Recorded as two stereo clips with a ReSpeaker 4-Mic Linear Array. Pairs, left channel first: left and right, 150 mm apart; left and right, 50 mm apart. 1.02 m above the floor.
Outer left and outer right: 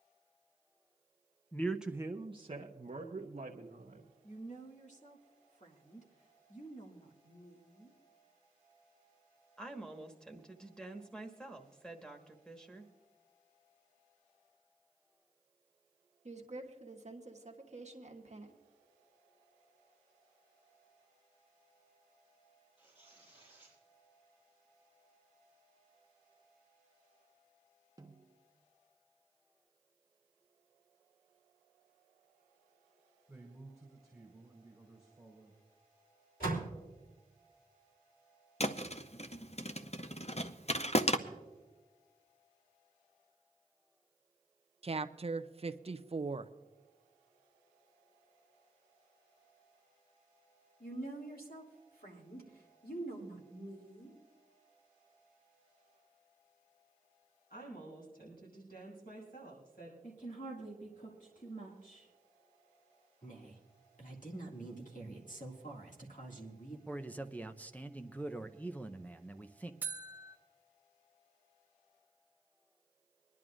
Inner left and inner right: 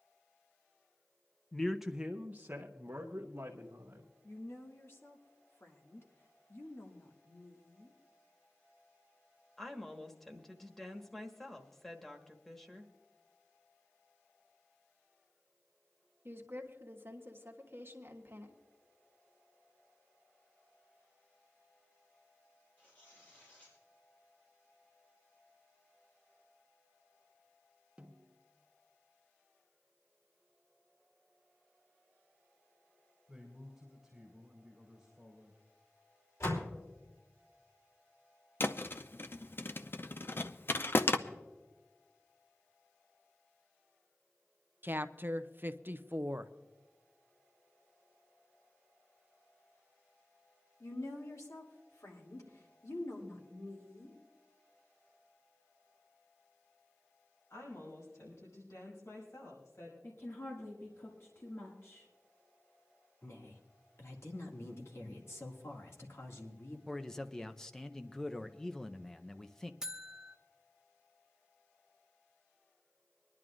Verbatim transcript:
Near to him sat Margaret Liebenheim. You know yourself, friend. You know not me. I'm almost tempted to dance myself, said Doctor Fisher. He was gripped with a sense of suffocation and panic. They moved to the table and the others followed. Chapter fifty-four. You know yourself, friend. You know not me. I'm almost tempted to dance myself, said... It can hardly be cooked too much. Nay, but I did not mean to carry it so far as to cause you real... For it is of the outstanding good or evil in a man that we think...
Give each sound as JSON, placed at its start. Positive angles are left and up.
{"t": 1.5, "sound": "a man speaking", "side_deg": 15, "distance_m": 0.5}
{"t": 4.2, "sound": "a woman speaking", "side_deg": 55, "distance_m": 1.7}
{"t": 9.6, "sound": "a woman speaking", "side_deg": 5, "distance_m": 1.3}
{"t": 16.2, "sound": "a woman speaking", "side_deg": -50, "distance_m": 1.4}
{"t": 22.8, "sound": "tearing paper", "side_deg": 35, "distance_m": 7.5}
{"t": 28.0, "sound": "a snare drum", "side_deg": -20, "distance_m": 1.0}
{"t": 33.3, "sound": "a man speaking", "side_deg": -5, "distance_m": 3.0}
{"t": 36.4, "sound": "a door slam", "side_deg": 75, "distance_m": 3.0}
{"t": 38.6, "sound": "a thud", "side_deg": 45, "distance_m": 0.5}
{"t": 44.8, "sound": "a woman speaking", "side_deg": -40, "distance_m": 0.5}
{"t": 50.8, "sound": "a woman speaking", "side_deg": 85, "distance_m": 3.0}
{"t": 57.5, "sound": "a woman speaking", "side_deg": 85, "distance_m": 6.0}
{"t": 60.0, "sound": "a woman speaking", "side_deg": 60, "distance_m": 2.0}
{"t": 63.2, "sound": "a woman speaking", "side_deg": 60, "distance_m": 2.0}
{"t": 66.9, "sound": "a man speaking", "side_deg": 10, "distance_m": 0.6}
{"t": 69.8, "sound": "a buzzer", "side_deg": -10, "distance_m": 0.8}